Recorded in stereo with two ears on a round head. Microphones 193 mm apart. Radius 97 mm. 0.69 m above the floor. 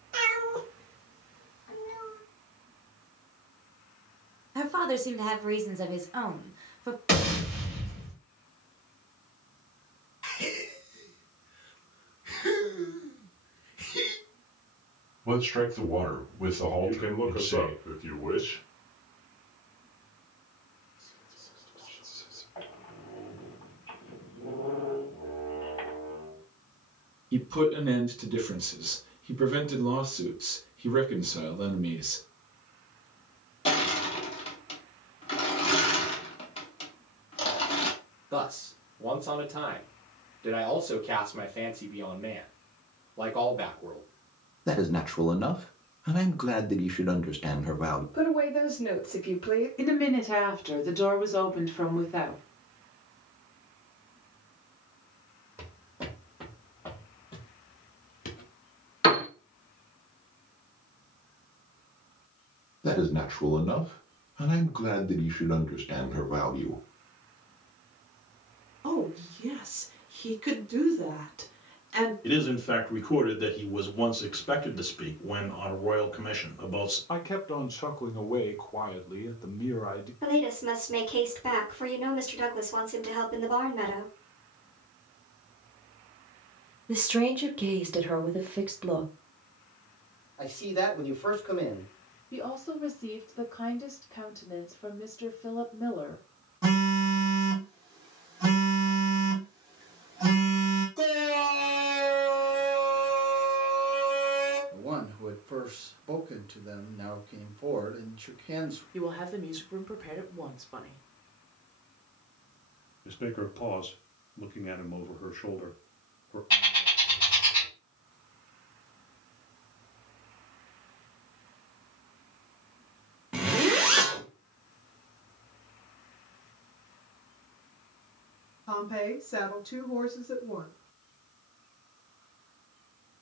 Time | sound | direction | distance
0.1 | a cat meowing | 40° right (ahead or behind) | 0.7 m
4.5 | a woman speaking | 15° right (ahead or behind) | 0.7 m
7.1 | an explosion | 5° left (ahead or behind) | 1.6 m
10.2 | a gasp | 20° left (ahead or behind) | 1.6 m
15.2 | a man speaking | 10° right (ahead or behind) | 1.3 m
16.8 | a man speaking | 15° left (ahead or behind) | 0.8 m
21.0 | whispering | 15° left (ahead or behind) | 1.3 m
22.6 | a squeak | 20° left (ahead or behind) | 1.6 m
27.3 | a man speaking | 25° right (ahead or behind) | 1.7 m
33.6 | crushing | 25° left (ahead or behind) | 0.7 m
38.3 | a man speaking | 10° right (ahead or behind) | 0.8 m
44.7 | a man speaking | 5° left (ahead or behind) | 0.6 m
48.1 | a woman speaking | 25° left (ahead or behind) | 1.5 m
49.8 | a woman speaking | 15° left (ahead or behind) | 1.3 m
55.6 | footsteps | 15° right (ahead or behind) | 1.2 m
59.0 | a piano | 25° left (ahead or behind) | 1.0 m
62.8 | a man speaking | 25° left (ahead or behind) | 0.8 m
68.8 | a woman speaking | 30° right (ahead or behind) | 1.3 m
72.2 | a man speaking | 20° left (ahead or behind) | 1.3 m
77.1 | a man speaking | 15° left (ahead or behind) | 0.5 m
80.2 | a woman speaking | 10° left (ahead or behind) | 1.7 m
86.9 | a woman speaking | 5° right (ahead or behind) | 0.6 m
90.4 | a man speaking | 15° left (ahead or behind) | 1.6 m
92.3 | a woman speaking | 15° left (ahead or behind) | 1.3 m
96.6 | a phone buzzing | 20° right (ahead or behind) | 1.0 m
101.0 | a shout | centre (ahead or behind) | 1.1 m
104.7 | a man speaking | 25° right (ahead or behind) | 0.7 m
108.9 | a woman speaking | centre (ahead or behind) | 0.6 m
113.0 | a man speaking | 35° left (ahead or behind) | 0.6 m
116.5 | a bird | 25° left (ahead or behind) | 1.8 m
123.3 | a zipper | 5° right (ahead or behind) | 0.5 m
128.7 | a woman speaking | 20° left (ahead or behind) | 1.0 m